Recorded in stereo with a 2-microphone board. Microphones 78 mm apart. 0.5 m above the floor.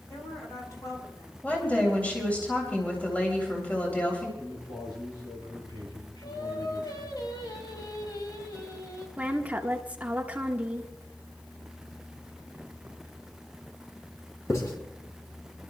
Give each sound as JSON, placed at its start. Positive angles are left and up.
{"t": 0.1, "sound": "a woman speaking", "side_deg": 50, "distance_m": 5.5}
{"t": 1.4, "sound": "a woman speaking", "side_deg": 15, "distance_m": 3.0}
{"t": 4.4, "sound": "a man speaking", "side_deg": 80, "distance_m": 9.0}
{"t": 6.2, "sound": "singing", "side_deg": 60, "distance_m": 2.0}
{"t": 9.2, "sound": "a woman speaking", "side_deg": -20, "distance_m": 1.2}
{"t": 14.5, "sound": "writing", "side_deg": 45, "distance_m": 3.5}